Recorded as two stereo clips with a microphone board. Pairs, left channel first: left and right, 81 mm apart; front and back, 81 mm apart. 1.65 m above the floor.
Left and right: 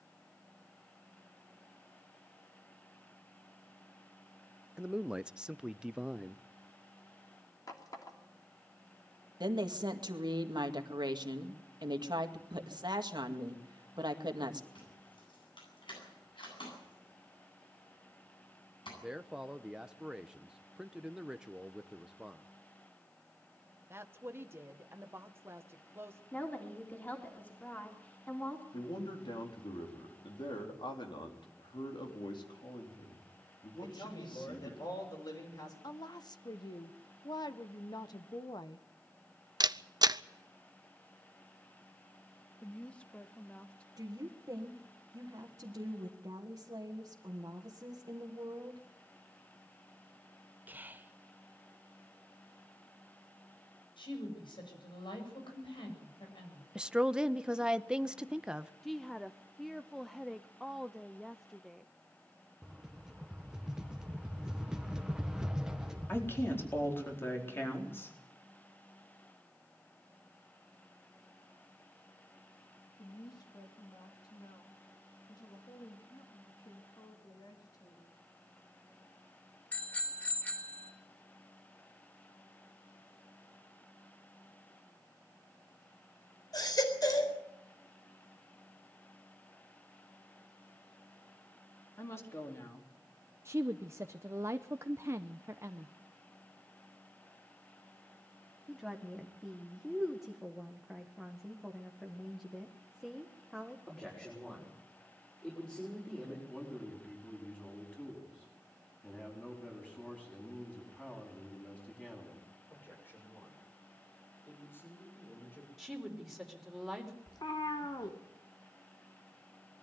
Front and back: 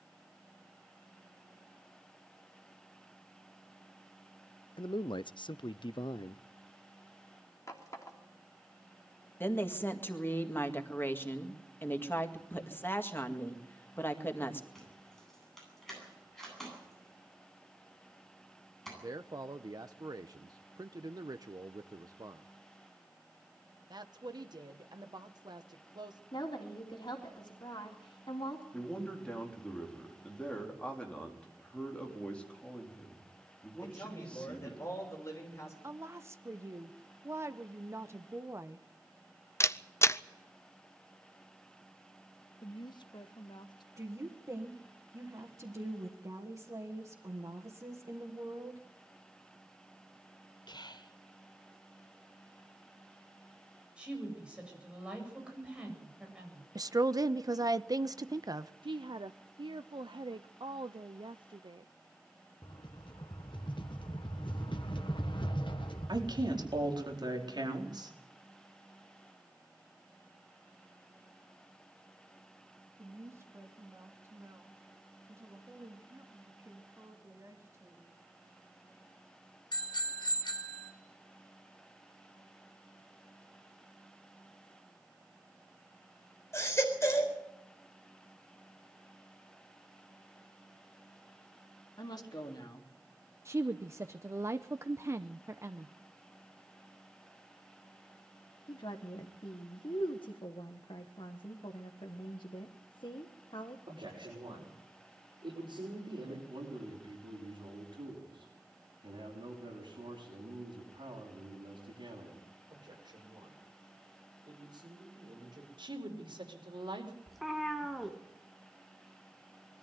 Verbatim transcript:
And the moonlight's simply divine. Then they sent to read my decoration, and they tried to put a sash on me, but I could not. There followed the aspirations, printed in the ritual with the response. That's what he did, and the box lasted close. Nobody who could help it was abroad, and while they wandered down to the river, and there Avenant heard a voice calling him. But tell me, Lord, that all the living past. Alas for you! Why were you not a boy? When you spoke enough, do you think you have to do with galley slaves or novices in the world? She would be such a delightful companion for Emma. I strolled in because I had things to think of. She had a fearful headache all day yesterday. I can't alter the accounts. The news spread from mouth to mouth until the whole encampment became terribly agitated. I must go now. She would be such a delightful companion for Emma. You drive me a beautiful one, cried Phronsie, holding up her mangy bit. See, Polly? Objection one. It would seem to the image one million people use only tools, and have no better source or means of power than domestic animals. Objection one. It would seem that the image of... She would be such a delightful... Ow!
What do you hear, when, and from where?
4.8 s a man speaking: 10° right, 0.5 m
7.7 s a running tap: 50° left, 3 m
9.4 s a woman speaking: 60° right, 1.9 m
14.8 s keys jangling: 85° left, 9.5 m
19.0 s a man speaking: 170° right, 0.7 m
23.9 s a woman speaking: 150° right, 1.6 m
26.3 s a woman speaking: 20° left, 3.5 m
28.7 s a man speaking: 75° left, 4 m
33.8 s a man speaking: 55° left, 7 m
35.8 s a woman speaking: 125° left, 1.2 m
39.6 s a camera shutter: 55° right, 0.6 m
42.6 s a woman speaking: 15° left, 1.2 m
44.0 s a woman speaking: 135° right, 1.8 m
50.7 s whispering: 25° right, 0.9 m
54.0 s a woman speaking: 105° left, 7.5 m
56.8 s a woman speaking: 165° right, 0.9 m
58.8 s a woman speaking: straight behind, 0.6 m
62.6 s a rattle: 5° right, 1.7 m
66.1 s a woman speaking: 155° left, 4.5 m
73.0 s a woman speaking: 125° left, 3.5 m
79.7 s a bicycle bell: 20° left, 3.5 m
86.5 s a baby crying: 55° left, 4 m
92.0 s a woman speaking: 35° left, 3 m
93.5 s a woman speaking: 135° right, 0.7 m
98.7 s a woman speaking: straight ahead, 1.5 m
103.9 s a man speaking: 170° left, 6.5 m
106.5 s a man speaking: 160° left, 10 m
112.7 s a man speaking: 155° left, 7 m
115.8 s a woman speaking: straight behind, 4.5 m
117.3 s a cat meowing: 90° left, 1.8 m